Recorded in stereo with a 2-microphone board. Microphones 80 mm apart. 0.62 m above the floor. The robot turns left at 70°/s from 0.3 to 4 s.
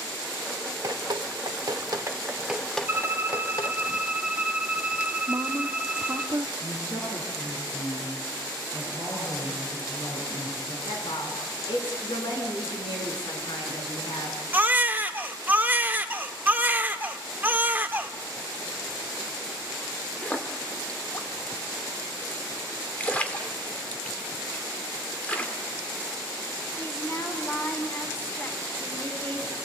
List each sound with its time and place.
0.8 s dripping: 50° right (ahead or behind), 1.0 m; by 3.8 s 70° left (ahead or behind), 1.0 m
2.9 s a violin: 25° right (ahead or behind), 0.8 m; by 6.3 s 15° right (ahead or behind), 0.8 m
5.3 s a woman speaking: 35° right (ahead or behind), 1.0 m
6.6 s a woman speaking: 75° left (ahead or behind), 8.5 m
10.9 s a woman speaking: 75° left (ahead or behind), 6.5 m
14.5 s a baby crying: 20° right (ahead or behind), 1.1 m
20.2 s a splash: 15° left (ahead or behind), 2 m
26.8 s a woman speaking: 30° left (ahead or behind), 4.5 m